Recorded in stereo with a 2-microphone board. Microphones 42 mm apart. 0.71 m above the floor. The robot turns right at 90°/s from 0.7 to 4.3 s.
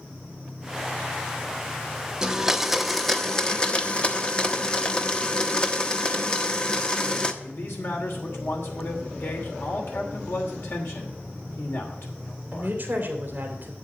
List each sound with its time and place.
2.2 s a blender: 20° right (ahead or behind), 0.8 m; by 7.3 s 20° left (ahead or behind), 0.8 m
7.4 s a man speaking: 65° left (ahead or behind), 2.5 m
12.5 s a woman speaking: 45° right (ahead or behind), 2.5 m